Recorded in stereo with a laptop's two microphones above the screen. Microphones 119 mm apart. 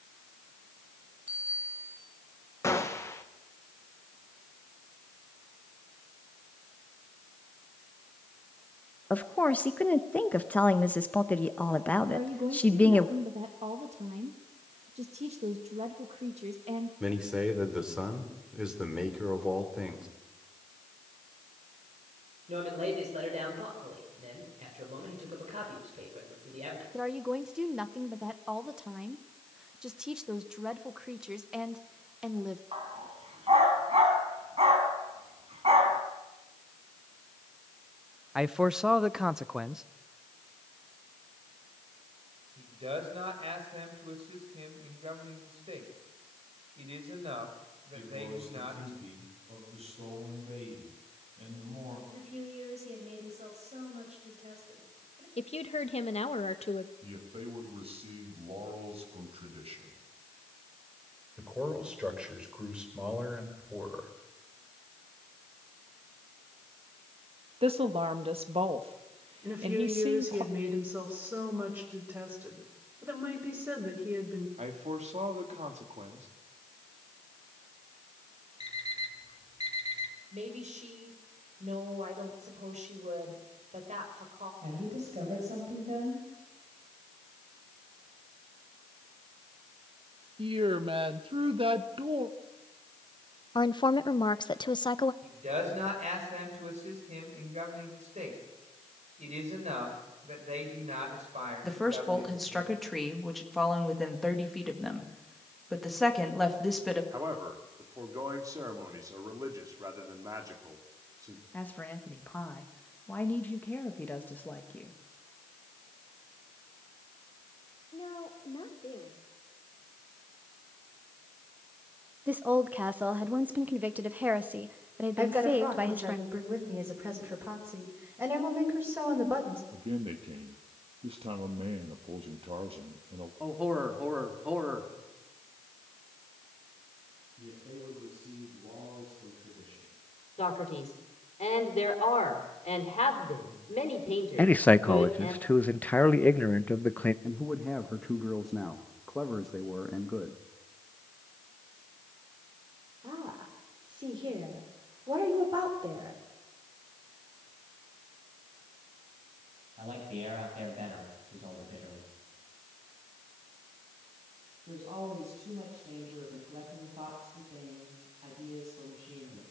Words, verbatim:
Of course, he couldn't think of telling Missus Pontellier all about Are it. you going She to do being a nothing but that all the time? Just teach those dreadful creatures and Many say that the sun is the maker of all things. Norman laid his letter down thoughtfully. Then, after a moment, he took up a copy of his paper and looked through the evidence. But are you going to do nothing but that all the time? Just teach those dreadful creatures and and live. I foresaw the consequence. He does not ask them to assist him in governing the state. It is enough that they do not. Of the stolen baby, and the more. In a few years, he had made himself so much detested. If you'd heard him an hour or two ago. If they would receive laurels from tradition. The coral structures grew smaller and poorer. This alarmed us both. In a few and he years, he had made himself so much detested that it might be said that he had been. I foresaw the consequence. Maybe she. No, I don't suppose she would. But that Hakal. Have you discovered something then? Here, man, through that door. Our informant remarks that to a psycho. He does not ask them to assist him in governing the state. It is enough that they do not aspire. The first bolt had struck a tree which had fallen within thirty feet of them, but the second left this bit of. However, the foregoing ceremonies are religious rather than magical. So as for Anthony Pye, why need you care if he does dislike you? No, nothing. This old castle had once been convicted of heresy, but had been saved by his friend. I've got a frock which I can bring with me as a present for Potsy, and I will make her sew on the buttons. Again they came, this time a man opposing Tarzan, and a... Oh, horror, horror, horror! Yet they would receive laws from tradition. Socrates, and there are, and have been, many painters... Any psychologist who is entirely ignorant of the claim... And who would have her two girls now, clever as they were, and good? Ah, see here. What are you about there? I like the air out there better, Isolde bitterly. There's always too much danger of neglecting thoughts for things, ideas for machinery.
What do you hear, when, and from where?
1.3 s a bicycle bell: 60° right (ahead or behind), 3.5 m
2.6 s a gunshot: 25° left (ahead or behind), 1.0 m
9.1 s a woman speaking: 15° left (ahead or behind), 0.6 m
12.1 s a woman speaking: 65° right (ahead or behind), 1.7 m
17.0 s a man speaking: 5° right (ahead or behind), 3.5 m
22.5 s a man speaking: 80° right, 4 m
26.9 s a woman speaking: 5° right (ahead or behind), 0.8 m
32.7 s a dog barking: 60° right (ahead or behind), 3 m
38.4 s a man speaking: 5° right (ahead or behind), 0.5 m
42.6 s a man speaking: 55° right (ahead or behind), 4 m
47.9 s a man speaking: 60° right (ahead or behind), 6.5 m
52.1 s a woman speaking: 70° right (ahead or behind), 6.5 m
55.4 s a woman speaking: 65° left (ahead or behind), 1.2 m
57.0 s a man speaking: 55° right (ahead or behind), 5 m
61.4 s a man speaking: 10° right (ahead or behind), 5 m
67.6 s a woman speaking: 55° right (ahead or behind), 1.1 m
69.4 s a woman speaking: 25° right (ahead or behind), 5 m
74.6 s a man speaking: 75° right (ahead or behind), 2 m
78.6 s an alarm clock: 65° left (ahead or behind), 2.5 m
80.3 s a woman speaking: 90° right, 4 m
84.6 s a woman speaking: 80° right, 6.5 m
90.4 s a woman speaking: 50° right (ahead or behind), 1.4 m
93.5 s a woman speaking: 40° left (ahead or behind), 0.8 m
95.2 s a man speaking: 80° right, 6 m
101.6 s a woman speaking: centre (ahead or behind), 1.8 m
107.1 s a man speaking: 30° right (ahead or behind), 2 m
111.5 s a woman speaking: 15° left (ahead or behind), 1.6 m
117.9 s a woman speaking: 45° left (ahead or behind), 3 m
122.3 s a woman speaking: 15° right (ahead or behind), 0.7 m
125.2 s a woman speaking: 20° right (ahead or behind), 5 m
129.7 s a man speaking: 55° right (ahead or behind), 1.3 m
133.4 s a man speaking: 10° right (ahead or behind), 3 m
137.4 s a man speaking: 60° right (ahead or behind), 8.5 m
140.4 s a man speaking: 70° left (ahead or behind), 3.5 m
144.4 s a man speaking: 15° left (ahead or behind), 0.5 m
147.2 s a man speaking: centre (ahead or behind), 0.9 m
153.0 s a woman speaking: 40° right (ahead or behind), 4.5 m
159.8 s a man speaking: 85° right, 9.5 m
164.7 s a woman speaking: 70° right (ahead or behind), 8 m